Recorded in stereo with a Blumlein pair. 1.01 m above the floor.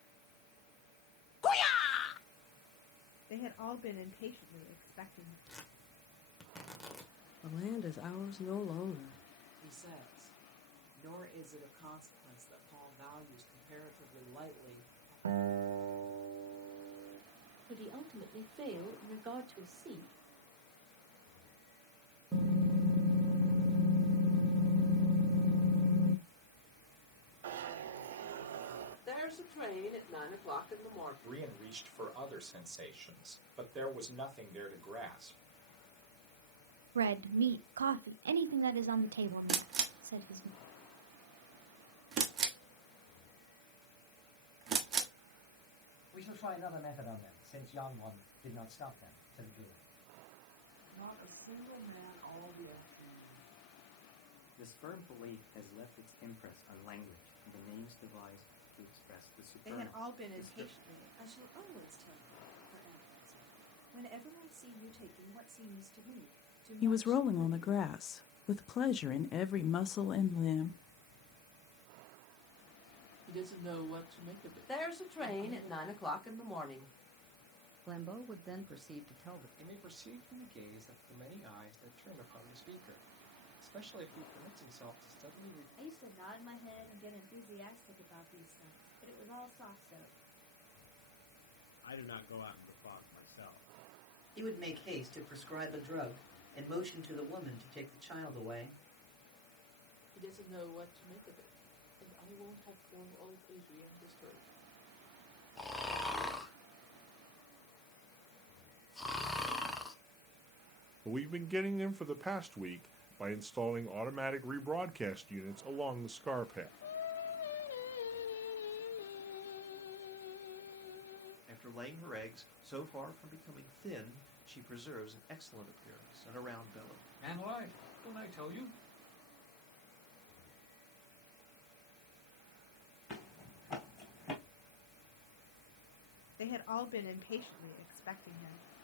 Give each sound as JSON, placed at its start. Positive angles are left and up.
{"t": 1.4, "sound": "a shout", "azimuth_deg": 30, "distance_m": 0.8}
{"t": 3.3, "sound": "a woman speaking", "azimuth_deg": 55, "distance_m": 0.6}
{"t": 5.5, "sound": "tearing paper", "azimuth_deg": 5, "distance_m": 1.8}
{"t": 7.4, "sound": "a woman speaking", "azimuth_deg": 25, "distance_m": 0.6}
{"t": 9.6, "sound": "a woman speaking", "azimuth_deg": -25, "distance_m": 2.5}
{"t": 15.2, "sound": "a guitar", "azimuth_deg": -65, "distance_m": 0.6}
{"t": 17.7, "sound": "a woman speaking", "azimuth_deg": -25, "distance_m": 2.0}
{"t": 22.3, "sound": "typing on a keyboard", "azimuth_deg": -15, "distance_m": 1.7}
{"t": 27.4, "sound": "a zipper", "azimuth_deg": -55, "distance_m": 0.6}
{"t": 29.1, "sound": "a woman speaking", "azimuth_deg": 15, "distance_m": 3.0}
{"t": 31.2, "sound": "a man speaking", "azimuth_deg": -25, "distance_m": 2.5}
{"t": 37.0, "sound": "a woman speaking", "azimuth_deg": -65, "distance_m": 0.6}
{"t": 39.5, "sound": "a camera shutter", "azimuth_deg": -30, "distance_m": 1.4}
{"t": 46.1, "sound": "a man speaking", "azimuth_deg": 35, "distance_m": 2.5}
{"t": 50.9, "sound": "a woman speaking", "azimuth_deg": -65, "distance_m": 1.5}
{"t": 54.6, "sound": "a man speaking", "azimuth_deg": 40, "distance_m": 1.6}
{"t": 59.6, "sound": "a woman speaking", "azimuth_deg": -15, "distance_m": 2.0}
{"t": 61.2, "sound": "a woman speaking", "azimuth_deg": -25, "distance_m": 2.0}
{"t": 66.8, "sound": "a woman speaking", "azimuth_deg": 30, "distance_m": 0.5}
{"t": 73.3, "sound": "a woman speaking", "azimuth_deg": -20, "distance_m": 2.0}
{"t": 74.7, "sound": "a woman speaking", "azimuth_deg": 5, "distance_m": 2.0}
{"t": 77.9, "sound": "a man speaking", "azimuth_deg": -20, "distance_m": 1.1}
{"t": 79.6, "sound": "a man speaking", "azimuth_deg": -20, "distance_m": 1.9}
{"t": 85.8, "sound": "a woman speaking", "azimuth_deg": 0, "distance_m": 1.7}
{"t": 91.8, "sound": "a man speaking", "azimuth_deg": 70, "distance_m": 0.6}
{"t": 94.4, "sound": "a man speaking", "azimuth_deg": -25, "distance_m": 3.0}
{"t": 100.2, "sound": "a woman speaking", "azimuth_deg": 15, "distance_m": 2.5}
{"t": 105.6, "sound": "snoring", "azimuth_deg": 5, "distance_m": 1.2}
{"t": 111.0, "sound": "a man speaking", "azimuth_deg": -15, "distance_m": 0.7}
{"t": 116.8, "sound": "singing", "azimuth_deg": 65, "distance_m": 0.7}
{"t": 121.5, "sound": "a man speaking", "azimuth_deg": -5, "distance_m": 1.7}
{"t": 127.2, "sound": "a man speaking", "azimuth_deg": 20, "distance_m": 3.0}
{"t": 133.1, "sound": "running footsteps", "azimuth_deg": 15, "distance_m": 3.5}
{"t": 136.4, "sound": "a woman speaking", "azimuth_deg": 65, "distance_m": 0.6}